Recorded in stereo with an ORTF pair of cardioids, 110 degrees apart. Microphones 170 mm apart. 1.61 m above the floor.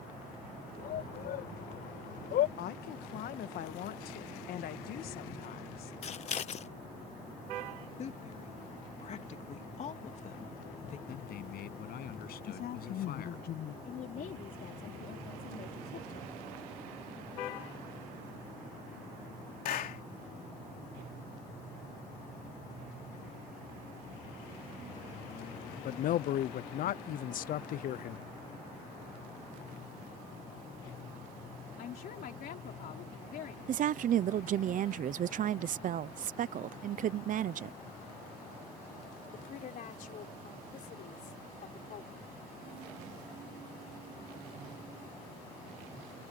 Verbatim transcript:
I can climb if I want to, and I do sometimes. Loot practically all of them. They think they made what I understood was a fire. And you made these guys have the impulse to make you But Melbury would not even stop to hear him. I'm sure my grandpapa would be very... This afternoon, little Jimmy Andrews was trying to spell speckled and couldn't manage it. The preternatural complicities of the Pope.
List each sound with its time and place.
0.8 s a shout: 65° left
2.6 s a woman speaking: 65° left
6.0 s scissors: 40° left
8.0 s a woman speaking: 45° left
11.1 s a man speaking: 65° left
12.5 s a woman speaking: 65° left
13.8 s a woman speaking: 55° left
19.6 s a clap: 60° left
25.9 s a man speaking: 55° left
31.8 s a woman speaking: 60° left
33.7 s a woman speaking: 50° right
39.3 s a woman speaking: 55° left